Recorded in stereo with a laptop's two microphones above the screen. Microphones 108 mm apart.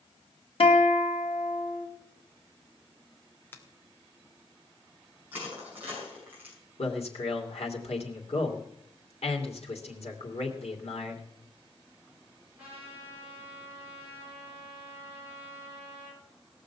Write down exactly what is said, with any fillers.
Well, his grill has a plating of gold, and his twistings are greatly admired.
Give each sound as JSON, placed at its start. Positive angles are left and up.
{"t": 0.6, "sound": "a guitar", "side_deg": 65, "distance_m": 2.5}
{"t": 3.5, "sound": "a finger snap", "side_deg": 20, "distance_m": 1.3}
{"t": 5.3, "sound": "crushing", "side_deg": -20, "distance_m": 5.5}
{"t": 6.8, "sound": "a man speaking", "side_deg": 75, "distance_m": 2.5}
{"t": 12.6, "sound": "a trumpet", "side_deg": -15, "distance_m": 6.0}